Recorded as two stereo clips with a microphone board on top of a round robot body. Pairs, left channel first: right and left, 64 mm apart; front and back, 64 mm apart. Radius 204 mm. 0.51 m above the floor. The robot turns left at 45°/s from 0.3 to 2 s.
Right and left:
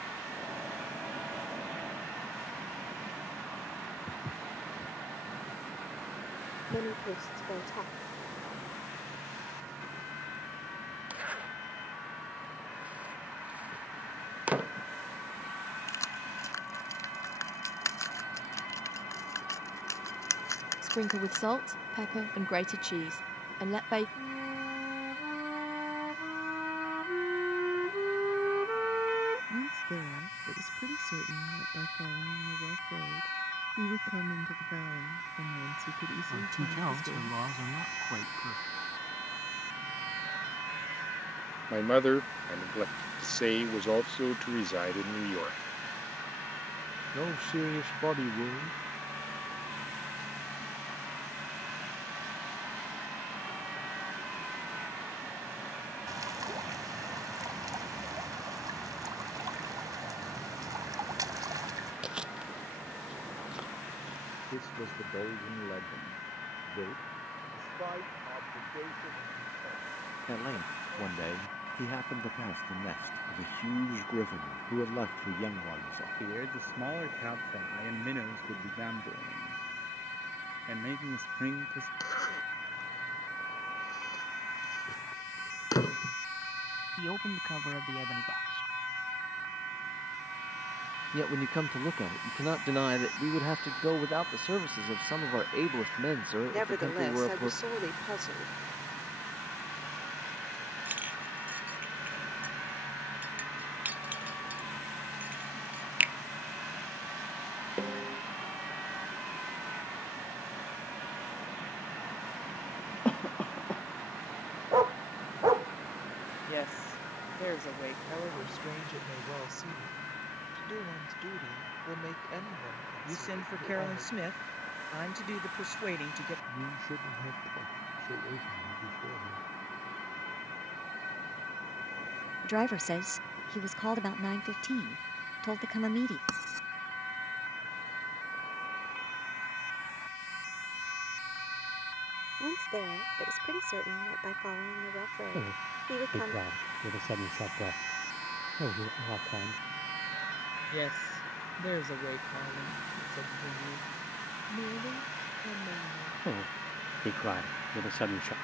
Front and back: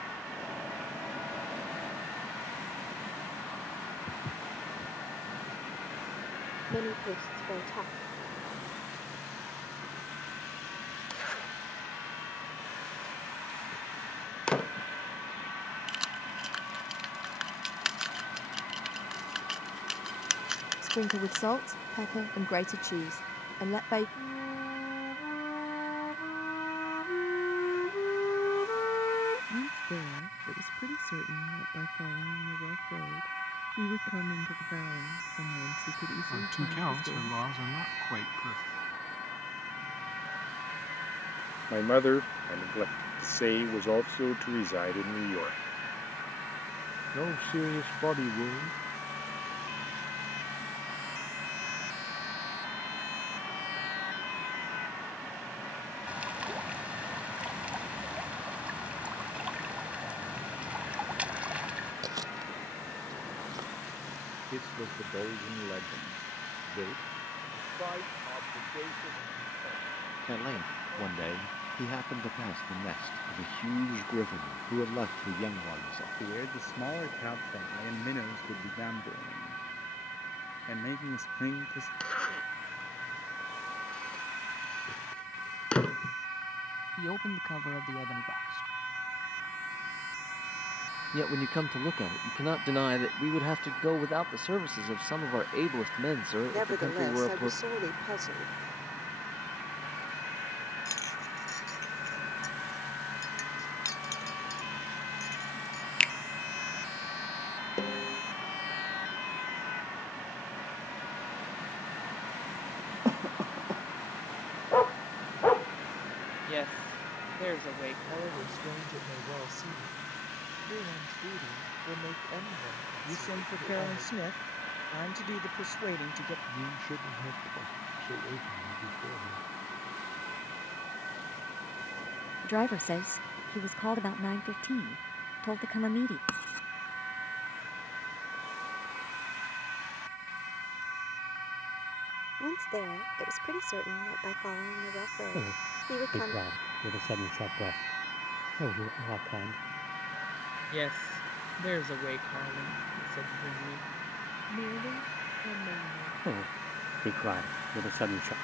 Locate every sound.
4.1 s footsteps: straight ahead; by 6.9 s 40° left
6.7 s a woman speaking: 70° right
11.1 s a zipper: 55° left
15.9 s keys jangling: 100° right
20.8 s a woman speaking: 15° left
24.2 s a flute: 20° left
29.5 s a woman speaking: 55° left
36.3 s a man speaking: 95° left
41.7 s a man speaking: 15° right
47.1 s a man speaking: 30° left
56.1 s a bird: 110° left
62.0 s chewing: 165° left
64.5 s a man speaking: 105° right
67.5 s a man speaking: 110° left
70.3 s a man speaking: 60° right
76.2 s a man speaking: 35° left
82.0 s a zipper: 75° right
87.0 s a man speaking: 15° right
91.1 s a man speaking: 130° left
96.5 s a woman speaking: 170° left
100.8 s a clink: 30° left
106.0 s a finger snap: 60° left
107.8 s a snare drum: 25° left
113.0 s a cough: 155° right
114.7 s a dog barking: 60° left
116.5 s a woman speaking: 60° right
118.1 s a woman speaking: 175° left
123.0 s a man speaking: 10° left
126.5 s a man speaking: 95° left
132.4 s a woman speaking: 5° right
136.3 s writing: 60° left
142.4 s a woman speaking: 40° left
145.3 s a man speaking: 130° left
150.7 s a woman speaking: 80° right
154.5 s a woman speaking: 60° right
156.2 s a man speaking: 150° right